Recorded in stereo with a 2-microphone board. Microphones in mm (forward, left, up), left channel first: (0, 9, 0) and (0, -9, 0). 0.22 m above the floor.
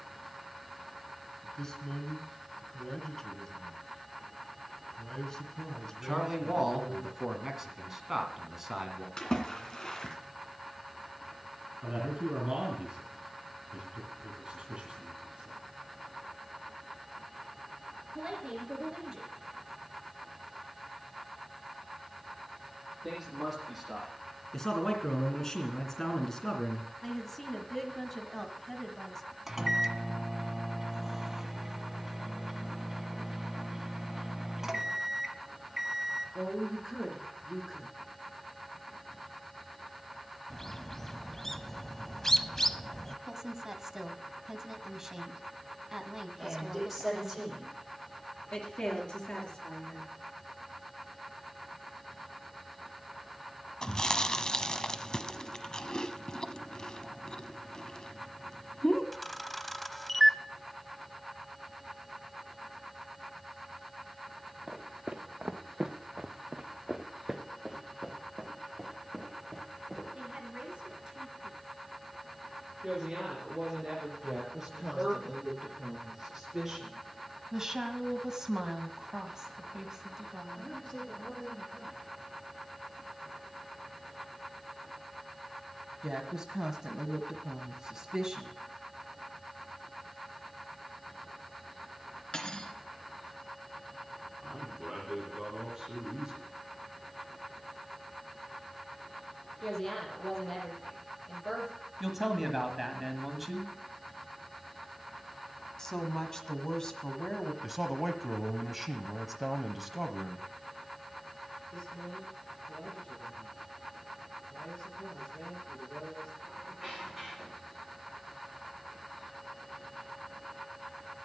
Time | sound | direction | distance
1.4 | a man speaking | 30° left (ahead or behind) | 3 m
6.0 | a man speaking | 20° right (ahead or behind) | 2 m
9.2 | a splash | 45° left (ahead or behind) | 2.5 m
11.8 | a man speaking | 60° right (ahead or behind) | 3 m
18.1 | a woman speaking | 35° right (ahead or behind) | 4 m
23.0 | a man speaking | centre (ahead or behind) | 8 m
24.5 | a man speaking | 20° left (ahead or behind) | 2.5 m
27.0 | a woman speaking | 15° left (ahead or behind) | 1.4 m
29.5 | a microwave | 20° right (ahead or behind) | 1.2 m
36.4 | a woman speaking | 10° right (ahead or behind) | 3 m
40.5 | a bird | 20° left (ahead or behind) | 0.5 m
43.3 | a woman speaking | 25° right (ahead or behind) | 1.4 m
46.4 | a man speaking | 5° left (ahead or behind) | 8.5 m
48.5 | a woman speaking | 65° left (ahead or behind) | 4 m
53.8 | chewing | 45° left (ahead or behind) | 0.8 m
59.1 | a camera shutter | 5° left (ahead or behind) | 0.6 m
64.7 | footsteps | 70° right (ahead or behind) | 2 m
70.2 | a woman speaking | 50° right (ahead or behind) | 3.5 m
72.8 | a woman speaking | 25° right (ahead or behind) | 4.5 m
74.2 | a woman speaking | 20° right (ahead or behind) | 5.5 m
77.5 | a woman speaking | 30° right (ahead or behind) | 1.7 m
80.5 | a man speaking | 30° left (ahead or behind) | 7.5 m
86.0 | a woman speaking | 35° right (ahead or behind) | 1.2 m
92.3 | cutlery clinking | 55° left (ahead or behind) | 1.7 m
94.4 | a man speaking | 20° right (ahead or behind) | 7 m
99.6 | a woman speaking | 20° left (ahead or behind) | 6 m
102.0 | a man speaking | 10° right (ahead or behind) | 1.8 m
105.8 | a woman speaking | 35° left (ahead or behind) | 1.6 m
107.6 | a man speaking | 5° right (ahead or behind) | 1.0 m
111.6 | a man speaking | 45° left (ahead or behind) | 5 m
116.4 | a squeak | 10° right (ahead or behind) | 7.5 m